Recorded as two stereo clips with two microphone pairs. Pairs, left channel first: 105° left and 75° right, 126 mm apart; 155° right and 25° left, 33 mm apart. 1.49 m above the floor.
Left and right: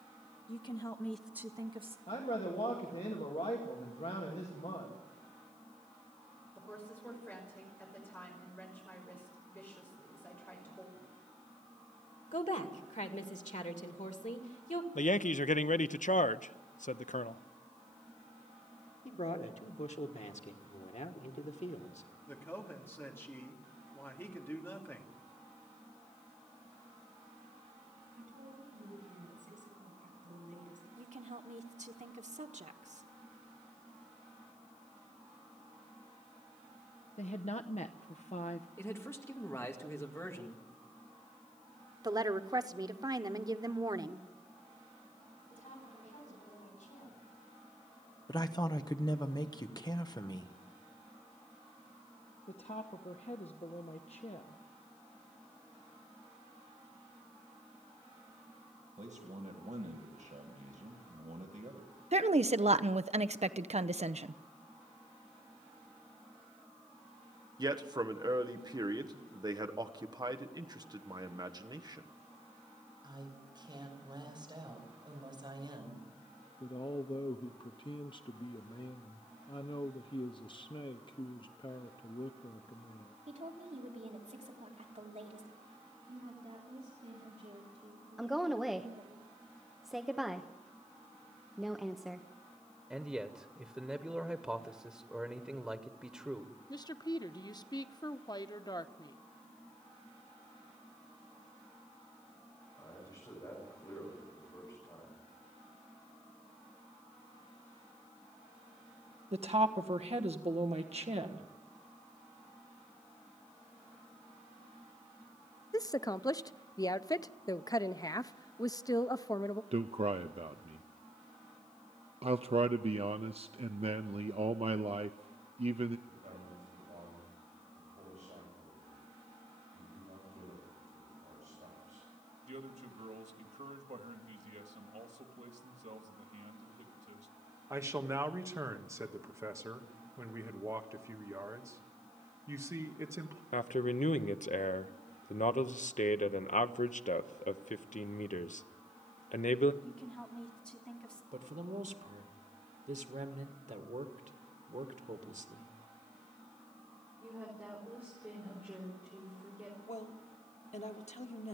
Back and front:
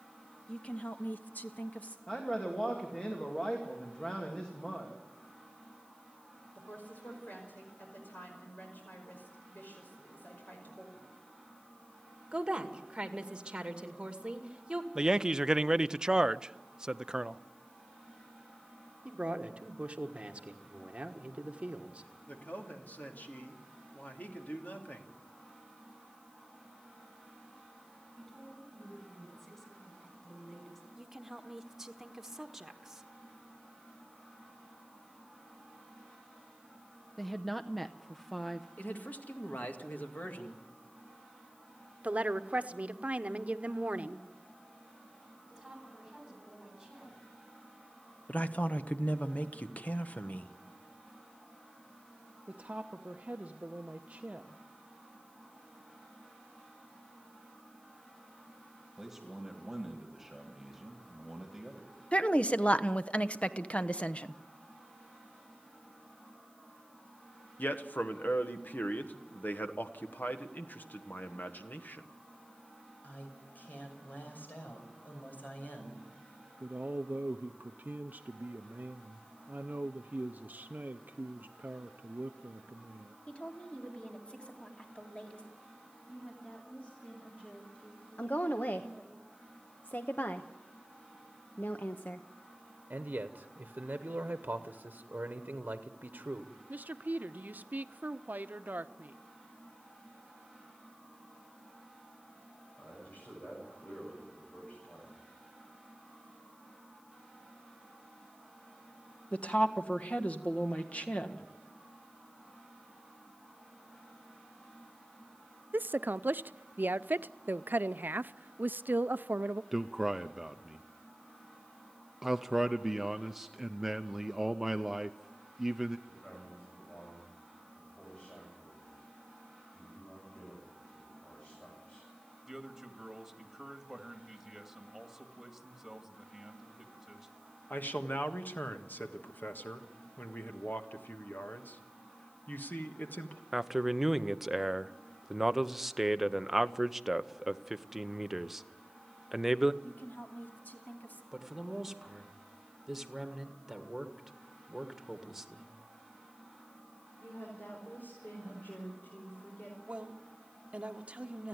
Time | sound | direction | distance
0.5 | a woman speaking | 150° left | 1.5 m
2.1 | a man speaking | 140° left | 2.5 m
6.5 | a woman speaking | straight behind | 5.5 m
12.3 | a woman speaking | 90° left | 2.5 m
14.9 | a man speaking | 95° left | 0.5 m
19.1 | a man speaking | 80° left | 1.5 m
22.3 | a man speaking | straight behind | 2.5 m
28.2 | a woman speaking | 75° right | 7.5 m
31.0 | a woman speaking | 55° right | 1.4 m
37.2 | a woman speaking | 125° left | 0.6 m
38.8 | a man speaking | 175° left | 2 m
42.0 | a woman speaking | 15° right | 0.9 m
45.5 | a woman speaking | 110° left | 9 m
48.3 | a man speaking | 165° left | 1.2 m
52.5 | a woman speaking | 75° left | 0.8 m
59.0 | a man speaking | 55° right | 2 m
62.1 | a woman speaking | 105° right | 0.8 m
67.6 | a man speaking | 130° right | 1.4 m
73.0 | a woman speaking | 125° right | 6 m
76.6 | a man speaking | 55° left | 0.6 m
83.3 | a woman speaking | 100° right | 3.5 m
86.1 | a woman speaking | 105° right | 3 m
88.2 | a woman speaking | 160° right | 0.9 m
92.9 | a man speaking | 10° left | 0.9 m
96.7 | a woman speaking | 50° left | 0.8 m
102.8 | a man speaking | 165° left | 7 m
109.3 | a woman speaking | 105° right | 1.6 m
115.7 | a woman speaking | 40° left | 0.5 m
119.7 | a man speaking | 50° right | 0.6 m
126.1 | a man speaking | 100° right | 8.5 m
132.4 | a man speaking | 55° right | 2 m
137.7 | a man speaking | 140° right | 1.4 m
143.5 | a man speaking | 105° left | 0.7 m
149.8 | a woman speaking | 170° right | 2.5 m
151.3 | a man speaking | 55° right | 1.7 m
157.2 | a woman speaking | 150° right | 5.5 m
159.9 | a woman speaking | 80° left | 1.4 m